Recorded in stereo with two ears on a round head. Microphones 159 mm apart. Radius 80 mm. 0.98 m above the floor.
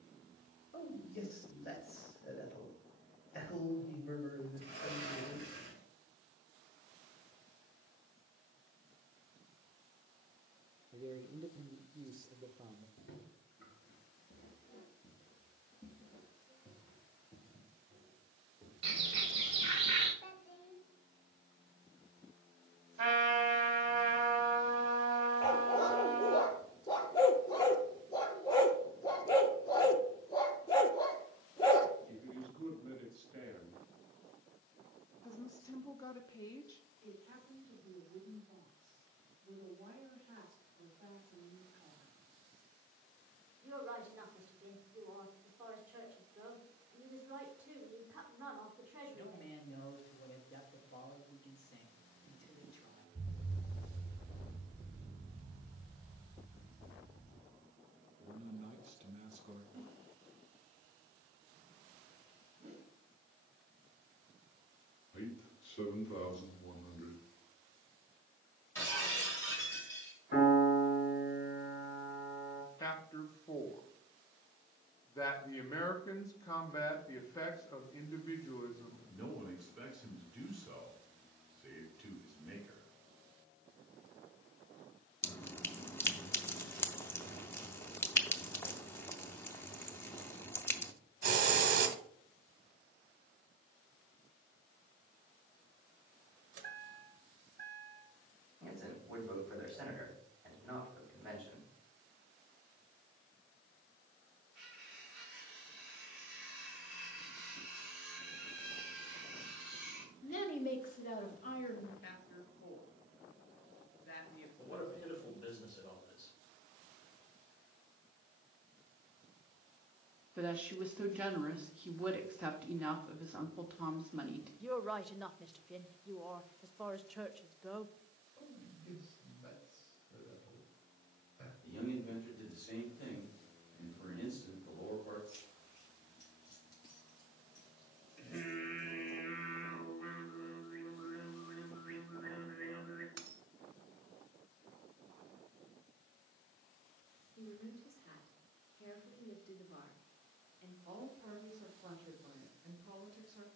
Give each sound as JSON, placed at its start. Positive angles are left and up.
{"t": 0.7, "sound": "a man speaking", "side_deg": 60, "distance_m": 3.0}
{"t": 4.5, "sound": "a sliding door", "side_deg": -35, "distance_m": 4.0}
{"t": 10.9, "sound": "a man speaking", "side_deg": -25, "distance_m": 0.6}
{"t": 13.0, "sound": "footsteps", "side_deg": 65, "distance_m": 3.0}
{"t": 18.8, "sound": "a bird", "side_deg": -35, "distance_m": 1.7}
{"t": 20.2, "sound": "a child speaking", "side_deg": 40, "distance_m": 1.1}
{"t": 23.0, "sound": "a trumpet", "side_deg": -45, "distance_m": 1.6}
{"t": 25.4, "sound": "a dog barking", "side_deg": 20, "distance_m": 0.7}
{"t": 32.1, "sound": "a man speaking", "side_deg": -35, "distance_m": 2.0}
{"t": 35.2, "sound": "a woman speaking", "side_deg": 20, "distance_m": 0.6}
{"t": 37.0, "sound": "a woman speaking", "side_deg": -30, "distance_m": 2.5}
{"t": 43.6, "sound": "a woman speaking", "side_deg": -10, "distance_m": 2.5}
{"t": 49.1, "sound": "a man speaking", "side_deg": 60, "distance_m": 1.8}
{"t": 53.1, "sound": "an explosion", "side_deg": 0, "distance_m": 1.8}
{"t": 58.2, "sound": "a man speaking", "side_deg": -40, "distance_m": 1.0}
{"t": 59.7, "sound": "a whoosh", "side_deg": -40, "distance_m": 1.4}
{"t": 65.1, "sound": "a man speaking", "side_deg": 75, "distance_m": 2.0}
{"t": 68.8, "sound": "breaking glass", "side_deg": 15, "distance_m": 4.5}
{"t": 70.3, "sound": "a piano", "side_deg": 50, "distance_m": 4.0}
{"t": 72.8, "sound": "a man speaking", "side_deg": 20, "distance_m": 0.9}
{"t": 79.1, "sound": "a man speaking", "side_deg": 0, "distance_m": 3.0}
{"t": 85.2, "sound": "dripping", "side_deg": 15, "distance_m": 0.5}
{"t": 91.2, "sound": "a hiss", "side_deg": -50, "distance_m": 1.0}
{"t": 96.6, "sound": "a chime", "side_deg": -45, "distance_m": 0.9}
{"t": 98.6, "sound": "a man speaking", "side_deg": 0, "distance_m": 4.5}
{"t": 104.5, "sound": "cutlery clinking", "side_deg": -5, "distance_m": 4.0}
{"t": 110.2, "sound": "a woman speaking", "side_deg": 50, "distance_m": 1.1}
{"t": 112.0, "sound": "a man speaking", "side_deg": 65, "distance_m": 1.5}
{"t": 114.6, "sound": "a man speaking", "side_deg": 35, "distance_m": 3.5}
{"t": 120.4, "sound": "a woman speaking", "side_deg": -10, "distance_m": 1.1}
{"t": 124.6, "sound": "a woman speaking", "side_deg": 0, "distance_m": 0.5}
{"t": 128.4, "sound": "a man speaking", "side_deg": 20, "distance_m": 4.0}
{"t": 131.6, "sound": "a man speaking", "side_deg": 50, "distance_m": 3.0}
{"t": 135.3, "sound": "keys jangling", "side_deg": 25, "distance_m": 3.5}
{"t": 138.2, "sound": "singing", "side_deg": 5, "distance_m": 1.4}
{"t": 143.2, "sound": "a dropped coin", "side_deg": -65, "distance_m": 1.0}
{"t": 147.4, "sound": "a woman speaking", "side_deg": 65, "distance_m": 1.7}
{"t": 150.8, "sound": "a woman speaking", "side_deg": -25, "distance_m": 1.3}